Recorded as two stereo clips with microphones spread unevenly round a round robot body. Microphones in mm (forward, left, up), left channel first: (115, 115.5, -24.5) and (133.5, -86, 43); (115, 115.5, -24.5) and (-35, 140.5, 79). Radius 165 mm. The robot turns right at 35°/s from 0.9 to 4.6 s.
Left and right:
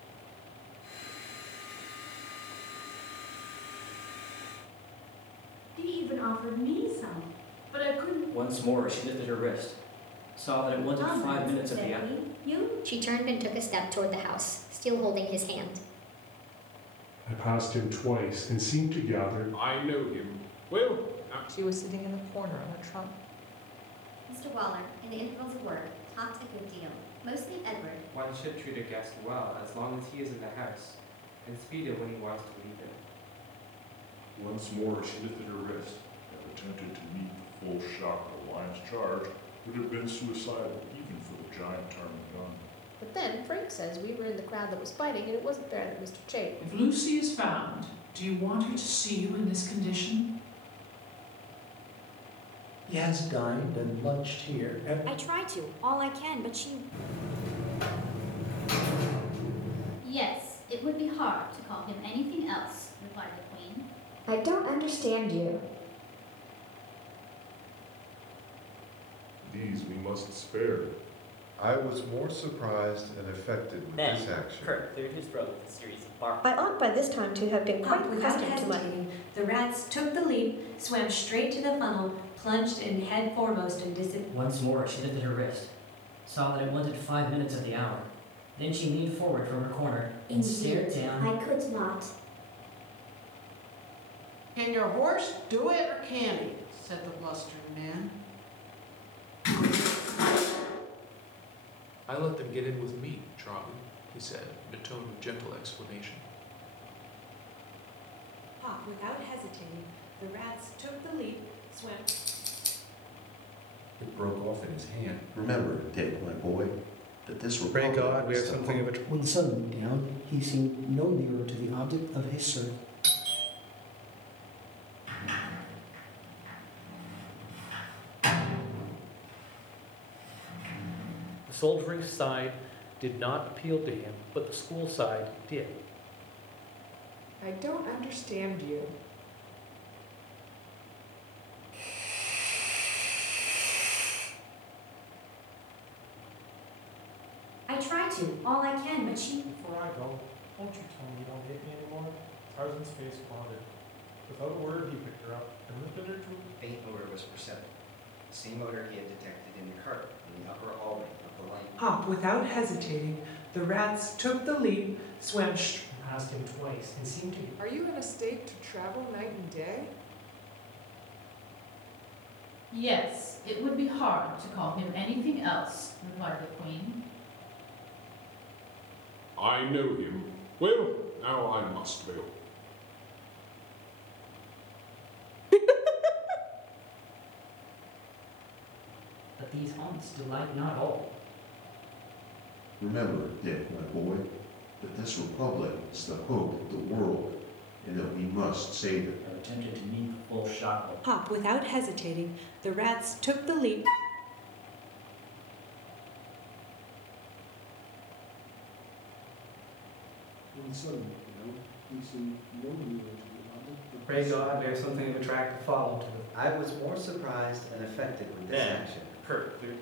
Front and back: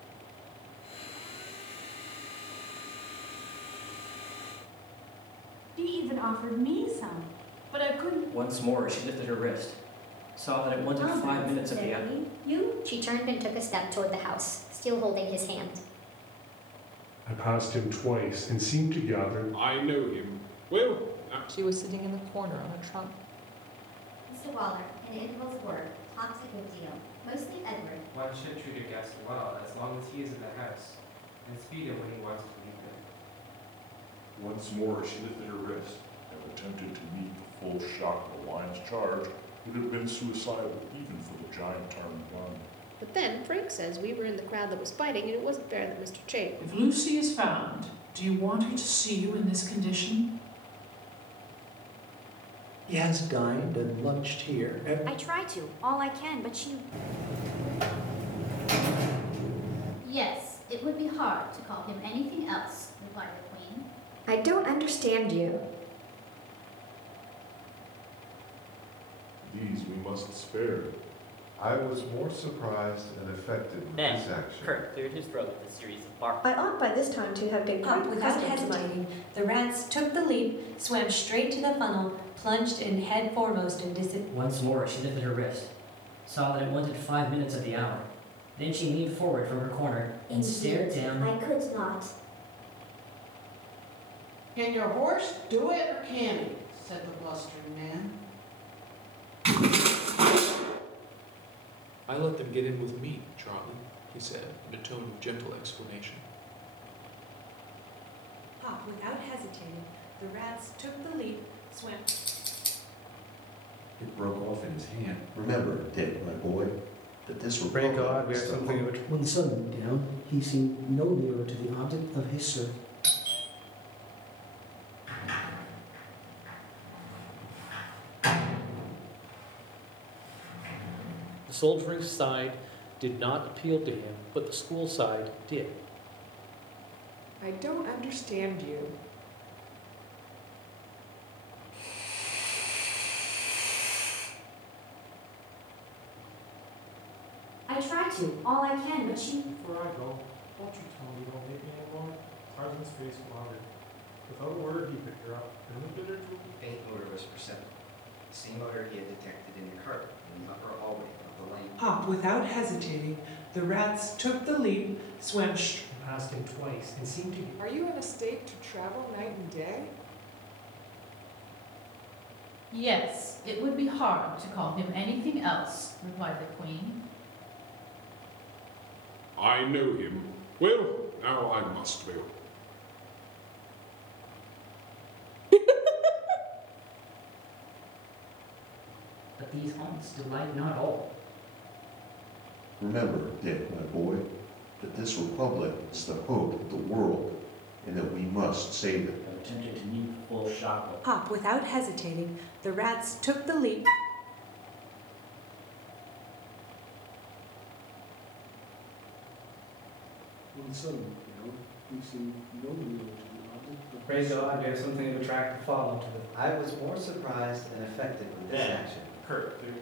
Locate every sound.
5.8 s a woman speaking: 100° left, 3.5 m
8.3 s a man speaking: 40° left, 3.5 m
11.0 s a woman speaking: 125° right, 1.4 m
12.8 s a woman speaking: 45° right, 1.1 m
17.3 s a man speaking: 45° left, 2 m
19.5 s a man speaking: 95° left, 1.1 m
21.5 s a woman speaking: 70° left, 1.0 m
24.3 s a woman speaking: 65° right, 2 m
28.1 s a man speaking: 40° right, 3.5 m
34.4 s a man speaking: 60° right, 4 m
36.3 s a man speaking: 90° left, 2 m
43.0 s a woman speaking: 105° left, 1.0 m
46.6 s a woman speaking: 80° left, 3.5 m
52.9 s a man speaking: 110° left, 1.9 m
55.1 s a woman speaking: 15° right, 0.9 m
56.9 s a buzzer: 110° left, 2.5 m
60.0 s a woman speaking: 45° left, 3.5 m
64.3 s a woman speaking: 175° right, 0.8 m
69.4 s a man speaking: 85° right, 1.3 m
71.6 s a man speaking: 50° right, 1.5 m
74.0 s a man speaking: 50° left, 1.8 m
76.4 s a woman speaking: 15° right, 1.4 m
77.8 s a woman speaking: 90° left, 3 m
84.3 s a man speaking: 130° right, 2 m
90.3 s a woman speaking: 40° right, 4 m
94.6 s a woman speaking: 105° right, 1.6 m
99.5 s a splash: 130° left, 0.7 m
102.1 s a woman speaking: 90° left, 1.4 m
108.6 s a woman speaking: 120° right, 1.4 m
112.1 s scissors: 30° left, 2 m
114.0 s a man speaking: 60° right, 2.0 m
115.3 s a man speaking: 20° left, 3 m
117.7 s a man speaking: 40° right, 1.1 m
119.1 s a man speaking: 25° right, 2 m
123.0 s a doorbell: 120° right, 2.5 m
125.1 s a sliding door: 30° right, 3 m
131.5 s a man speaking: 70° left, 1.0 m
137.4 s a woman speaking: 135° right, 0.8 m
141.7 s a hiss: 25° right, 1.7 m
147.7 s a woman speaking: 35° right, 2 m
149.5 s a man speaking: 20° right, 1.9 m
156.4 s a man speaking: 35° right, 4 m
161.8 s a woman speaking: 15° left, 4.5 m
165.9 s a man speaking: 120° right, 2.5 m
167.6 s a woman speaking: 105° right, 0.8 m
172.7 s a woman speaking: 55° left, 2 m
179.4 s a man speaking: 155° right, 0.8 m
185.5 s a giggle: 65° left, 0.6 m
189.4 s a man speaking: 125° right, 2.5 m
192.8 s a man speaking: 80° left, 2.5 m
199.2 s a man speaking: 90° right, 3.5 m
201.0 s a woman speaking: 30° right, 0.8 m
203.8 s a flute: 100° left, 1.8 m
210.5 s a man speaking: 50° left, 5 m
214.1 s a man speaking: 105° right, 1.5 m
216.3 s a man speaking: 90° right, 1.8 m
218.5 s a man speaking: 45° right, 1.4 m